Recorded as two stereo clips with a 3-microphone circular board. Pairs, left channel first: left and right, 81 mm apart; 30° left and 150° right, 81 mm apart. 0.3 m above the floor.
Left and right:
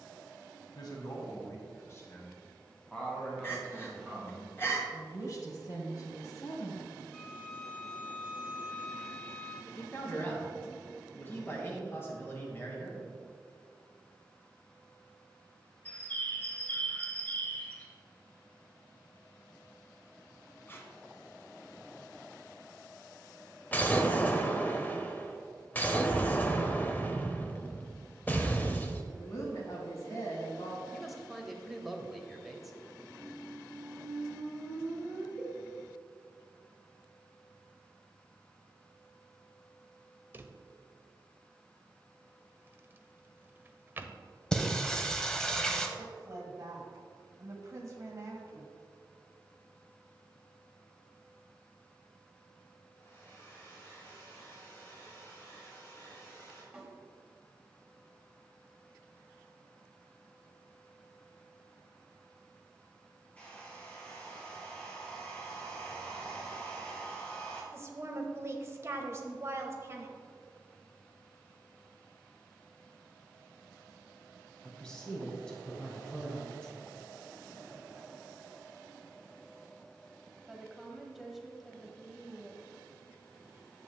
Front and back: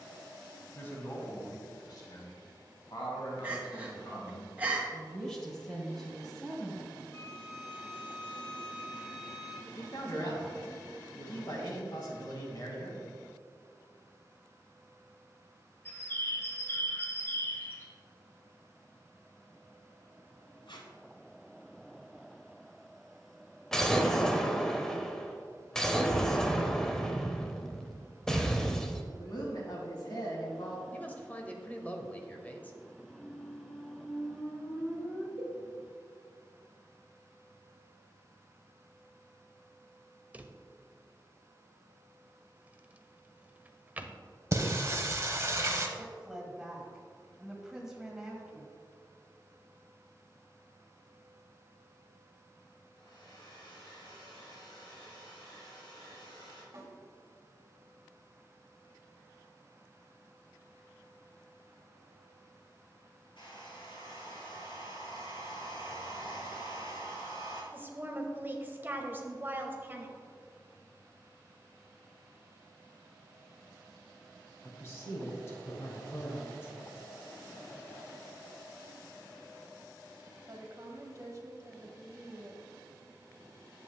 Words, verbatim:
There's a normal weakness in offering up for the common. A wish to send it to the sun. He found her out. Would he by any possibility marry her? The movement of his head involved... You must find it pretty lonely here, Bates. Fled back, and the prince ran after him. The swarm of Malik scatters in wild panic. I proceeded to put my foot on it. By the common judgment of the healing world.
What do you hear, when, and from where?
0.8 s a man speaking: 90° left, 2 m; by 4.4 s 5° right, 3.5 m
3.4 s crying: 145° left, 2.0 m
4.9 s a woman speaking: 110° left, 2.0 m
7.1 s a violin: 10° left, 2.5 m
9.7 s a man speaking: 35° left, 2.5 m
15.8 s a bird: 45° left, 1.4 m
20.7 s tape being pulled: 30° left, 1.3 m
23.7 s an explosion: 105° left, 0.8 m
29.2 s a woman speaking: 50° left, 3 m
30.9 s a man speaking: 5° right, 1.0 m
33.1 s a squeak: 20° right, 2.5 m
35.4 s a cowbell: 165° right, 1.5 m
40.3 s a drawer: 105° right, 0.5 m
44.5 s singing: 170° left, 0.9 m
46.0 s a woman speaking: 70° right, 1.8 m
52.9 s a hair dryer: 30° left, 2.5 m
56.7 s a snare drum: 165° right, 1.9 m
63.4 s a hair dryer: 15° left, 2 m
67.7 s a woman speaking: 105° right, 1.1 m
74.6 s a woman speaking: 20° left, 1.6 m
80.5 s a woman speaking: 175° right, 1.3 m